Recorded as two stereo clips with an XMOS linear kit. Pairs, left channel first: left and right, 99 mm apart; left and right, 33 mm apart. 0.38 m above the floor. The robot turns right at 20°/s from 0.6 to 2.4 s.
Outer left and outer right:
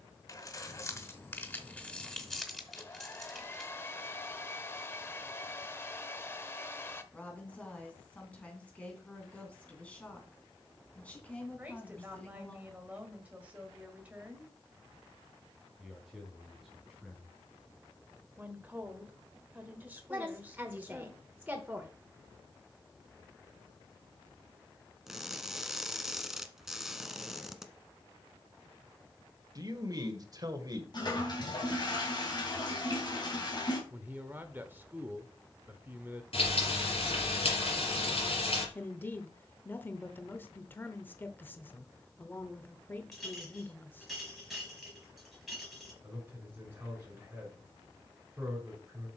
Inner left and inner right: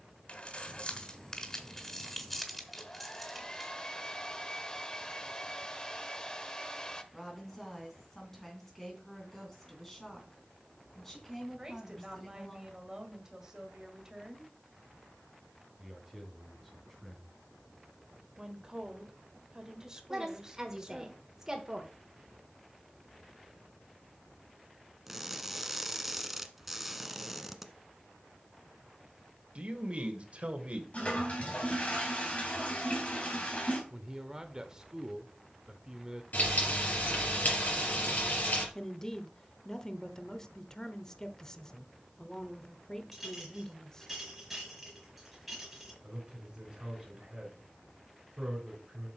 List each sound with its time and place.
0.3 s keys jangling: 40° left (ahead or behind), 1.7 m; by 3.7 s 5° left (ahead or behind), 1.7 m
2.7 s a hair dryer: 25° left (ahead or behind), 0.9 m
7.1 s a woman speaking: 15° left (ahead or behind), 3.5 m
11.6 s a woman speaking: 15° right (ahead or behind), 2 m
15.8 s a man speaking: 5° right (ahead or behind), 3 m
18.4 s a woman speaking: 15° right (ahead or behind), 1.5 m
20.1 s a woman speaking: 15° right (ahead or behind), 1.5 m
25.1 s crushing: 5° right (ahead or behind), 0.9 m
29.6 s a man speaking: 40° right (ahead or behind), 1.6 m
30.9 s a toilet flushing: 45° left (ahead or behind), 3 m
33.9 s a man speaking: 20° right (ahead or behind), 0.9 m
36.3 s frying: 70° left (ahead or behind), 3.5 m
38.8 s a man speaking: 20° left (ahead or behind), 0.9 m
43.1 s a clink: centre (ahead or behind), 5 m
46.0 s a man speaking: 20° right (ahead or behind), 4.5 m